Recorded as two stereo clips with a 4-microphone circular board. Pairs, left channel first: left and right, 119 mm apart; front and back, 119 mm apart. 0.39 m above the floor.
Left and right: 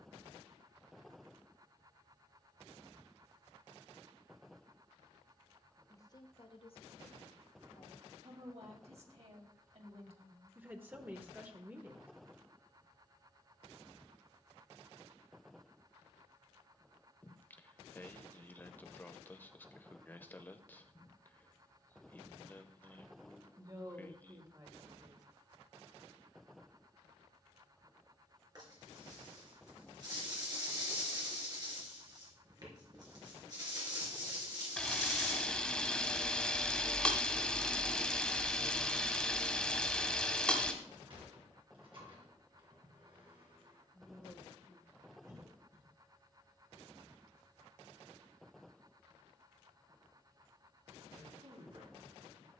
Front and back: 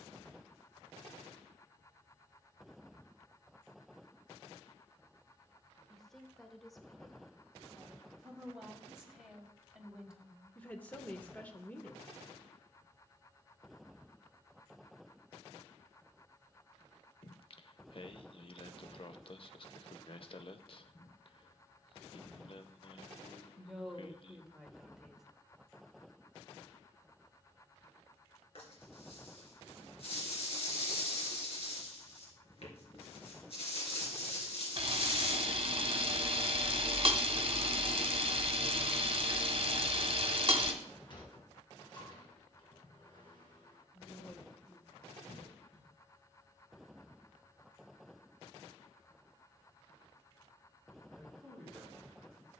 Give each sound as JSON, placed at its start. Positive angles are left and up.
{"t": 5.9, "sound": "a woman speaking", "azimuth_deg": 80, "distance_m": 0.8}
{"t": 8.2, "sound": "a woman speaking", "azimuth_deg": -95, "distance_m": 2.0}
{"t": 10.6, "sound": "a woman speaking", "azimuth_deg": -50, "distance_m": 1.0}
{"t": 17.2, "sound": "singing", "azimuth_deg": 20, "distance_m": 0.6}
{"t": 23.6, "sound": "a woman speaking", "azimuth_deg": -95, "distance_m": 1.3}
{"t": 28.6, "sound": "a rattle", "azimuth_deg": -35, "distance_m": 3.5}
{"t": 34.8, "sound": "a camera shutter", "azimuth_deg": 170, "distance_m": 1.1}
{"t": 40.8, "sound": "a sliding door", "azimuth_deg": -50, "distance_m": 3.0}
{"t": 43.9, "sound": "a woman speaking", "azimuth_deg": -40, "distance_m": 5.5}
{"t": 45.3, "sound": "a cough", "azimuth_deg": -30, "distance_m": 4.5}
{"t": 51.1, "sound": "a man speaking", "azimuth_deg": -90, "distance_m": 3.0}